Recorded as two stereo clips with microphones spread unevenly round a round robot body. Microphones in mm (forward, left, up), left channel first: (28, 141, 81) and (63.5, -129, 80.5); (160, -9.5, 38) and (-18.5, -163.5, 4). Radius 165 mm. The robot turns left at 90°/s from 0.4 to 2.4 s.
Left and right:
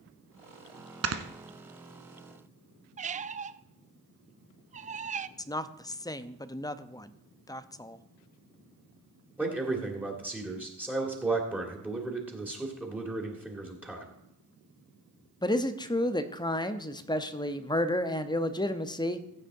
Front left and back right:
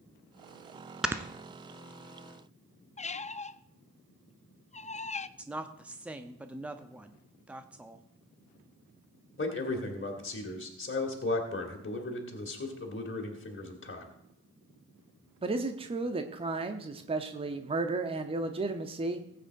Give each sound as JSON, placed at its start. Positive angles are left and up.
{"t": 1.0, "sound": "snoring", "azimuth_deg": -45, "distance_m": 1.2}
{"t": 3.0, "sound": "a squeak", "azimuth_deg": -25, "distance_m": 0.5}
{"t": 5.4, "sound": "a woman speaking", "azimuth_deg": 160, "distance_m": 0.5}
{"t": 9.4, "sound": "a man speaking", "azimuth_deg": 0, "distance_m": 2.0}
{"t": 15.4, "sound": "a man speaking", "azimuth_deg": 170, "distance_m": 0.7}